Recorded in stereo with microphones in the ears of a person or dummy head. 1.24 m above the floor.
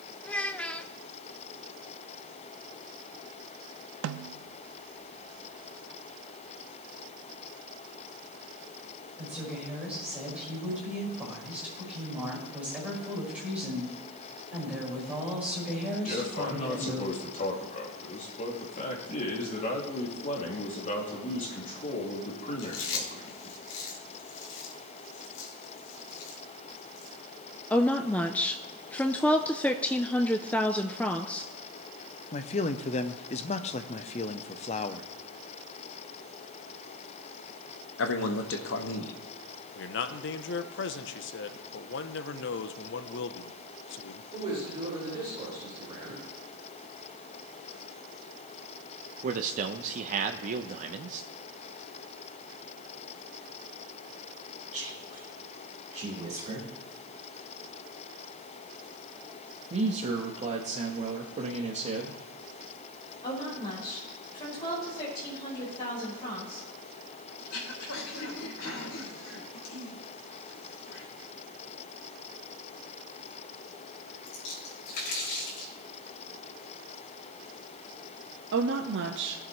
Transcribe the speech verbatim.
But Sir Gaheris said he would be advised for King Mark was ever full of treason, and therewithal Sir Gaheris... Yes, I'm not supposed to talk about this, but the fact is that I believe Fleming was about to lose control of the Primix Company. Oh, not much. From twelve to thirteen hundred thousand francs. My feeling for them is much like my feeling for flour. Everyone looked at Carlini. We're not in danger at present, she said, but one never knows when one will be. So we... Who is to deliver the discourse, Mister Brown? Were the stones he had real diamonds? She whispered. Me, sir, replied Samweller, putting in his head. Oh, not much. From twelve to thirteen hundred thousand francs. Oh, not much.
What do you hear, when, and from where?
0.2 s a child speaking: 10° left (ahead or behind), 0.8 m
4.0 s a snare drum: 70° right (ahead or behind), 0.5 m
9.2 s a woman speaking: 5° right (ahead or behind), 5.5 m
16.1 s a man speaking: 40° left (ahead or behind), 2.5 m
22.6 s chewing: 75° left (ahead or behind), 2.5 m
27.7 s a woman speaking: 10° left (ahead or behind), 0.5 m
32.3 s a man speaking: 30° left (ahead or behind), 0.6 m
38.0 s a man speaking: 70° left (ahead or behind), 1.5 m
39.8 s a man speaking: 55° left (ahead or behind), 0.8 m
44.3 s a man speaking: 20° right (ahead or behind), 5.5 m
49.2 s a man speaking: 40° right (ahead or behind), 0.6 m
54.7 s a man speaking: 35° right (ahead or behind), 5 m
59.7 s a man speaking: 35° right (ahead or behind), 1.1 m
63.2 s a woman speaking: 25° left (ahead or behind), 5 m
67.4 s throat clearing: 85° left, 3.5 m
74.3 s a splash: 60° left (ahead or behind), 4 m
78.5 s a woman speaking: 60° right (ahead or behind), 0.8 m